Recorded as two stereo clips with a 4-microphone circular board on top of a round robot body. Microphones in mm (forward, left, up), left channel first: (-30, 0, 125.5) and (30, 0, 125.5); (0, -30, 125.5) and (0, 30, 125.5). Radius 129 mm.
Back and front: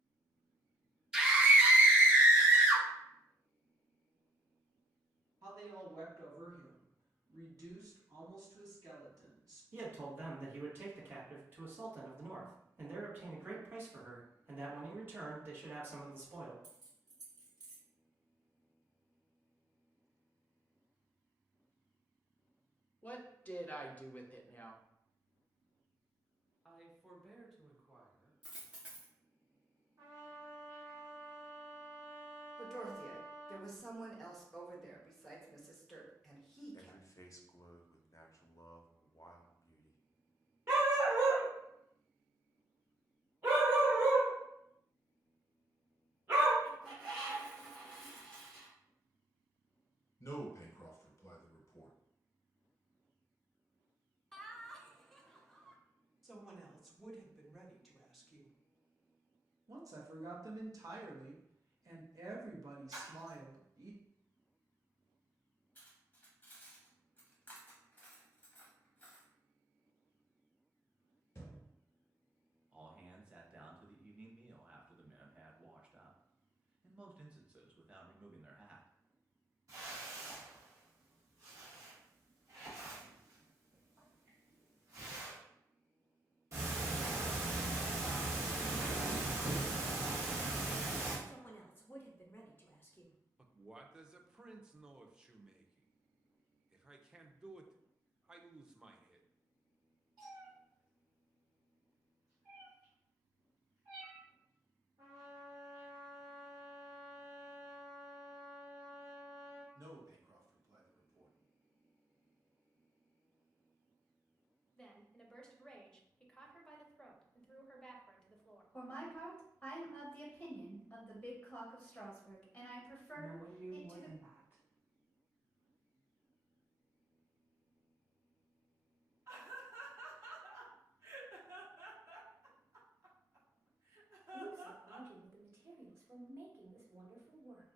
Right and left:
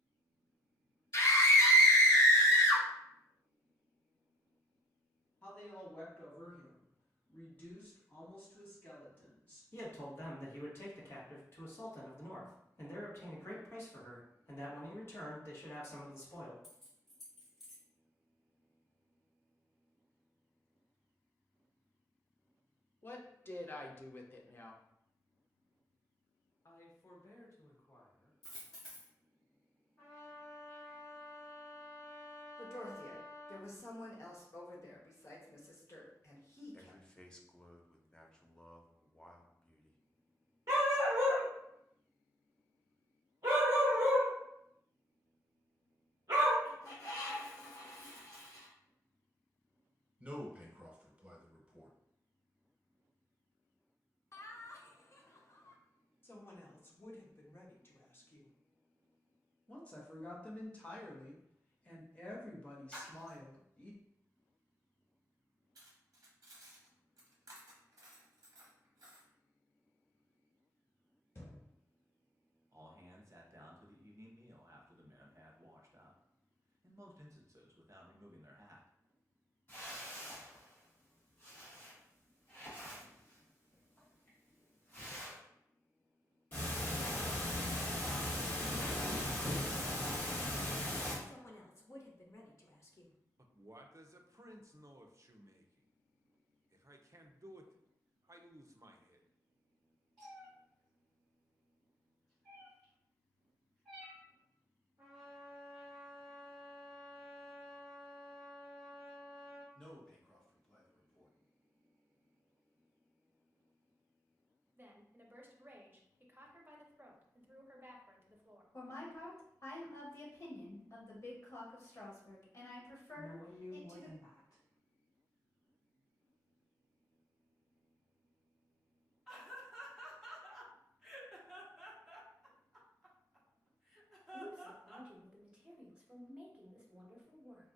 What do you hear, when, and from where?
1.1 s a scream: 80° right, 0.7 m; by 2.9 s 55° right, 2.5 m
5.4 s a woman speaking: 30° right, 1.9 m
9.7 s a man speaking: 50° right, 1.3 m
16.6 s keys jangling: straight ahead, 1.0 m
23.0 s a woman speaking: 125° right, 0.7 m
26.6 s a man speaking: 90° right, 1.0 m
28.4 s a dropped coin: 75° right, 0.7 m
30.0 s a trumpet: 20° right, 0.8 m
32.6 s a woman speaking: 95° right, 1.1 m
36.7 s a man speaking: 160° right, 0.6 m
40.7 s a dog barking: 55° left, 0.6 m
46.6 s a bird: 90° right, 1.7 m
50.2 s a man speaking: 155° left, 1.0 m
54.3 s laughter: 100° right, 0.6 m
56.2 s a woman speaking: 90° right, 1.0 m
59.7 s a woman speaking: 20° right, 0.9 m
62.9 s a splash: 10° right, 1.4 m
65.8 s cutlery clinking: 115° left, 0.6 m
71.3 s a thud: 135° right, 0.7 m
72.7 s a man speaking: 65° left, 0.8 m
79.7 s a whoosh: 35° right, 1.4 m
86.5 s ticking: 35° right, 1.6 m
91.3 s a woman speaking: 125° right, 0.6 m
93.4 s a man speaking: 75° left, 0.5 m
100.2 s a cat meowing: 15° right, 1.2 m
105.0 s a trumpet: 30° left, 0.6 m
109.8 s a man speaking: 15° right, 1.2 m
114.8 s a woman speaking: 105° left, 0.8 m
118.7 s a woman speaking: 110° right, 0.9 m
123.2 s a woman speaking: 65° right, 1.3 m
129.3 s laughter: straight ahead, 1.2 m
134.3 s a woman speaking: 25° left, 1.1 m